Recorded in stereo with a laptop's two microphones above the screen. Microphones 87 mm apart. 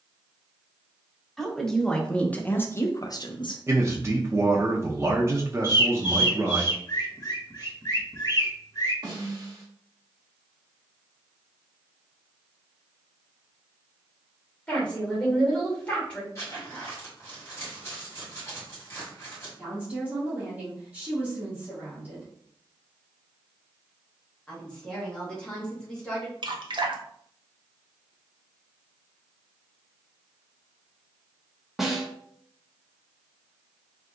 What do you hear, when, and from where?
1.4 s a woman speaking: centre (ahead or behind), 1.2 m; by 3.6 s 65° left (ahead or behind), 0.5 m
3.7 s a man speaking: 30° right (ahead or behind), 0.6 m
5.6 s a bird: 40° left (ahead or behind), 1.1 m
9.0 s a snare drum: 50° right (ahead or behind), 1.2 m
14.7 s a woman speaking: 15° left (ahead or behind), 1.6 m
16.4 s a zipper: 30° left (ahead or behind), 1.8 m
19.6 s a woman speaking: 15° right (ahead or behind), 1.7 m
24.5 s a woman speaking: 10° left (ahead or behind), 1.2 m
26.4 s dripping: 55° right (ahead or behind), 0.7 m
31.8 s a snare drum: 5° right (ahead or behind), 0.7 m